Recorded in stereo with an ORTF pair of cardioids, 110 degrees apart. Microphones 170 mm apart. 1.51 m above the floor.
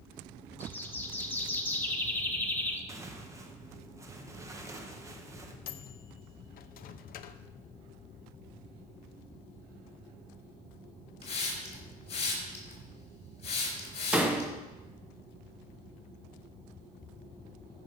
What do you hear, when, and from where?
0.6 s a bird: 10° left, 1.4 m
2.9 s tearing paper: 15° right, 1.3 m
5.7 s a microwave: 60° left, 0.7 m
11.2 s a hiss: 40° left, 4 m
14.1 s a door slam: 5° right, 1.1 m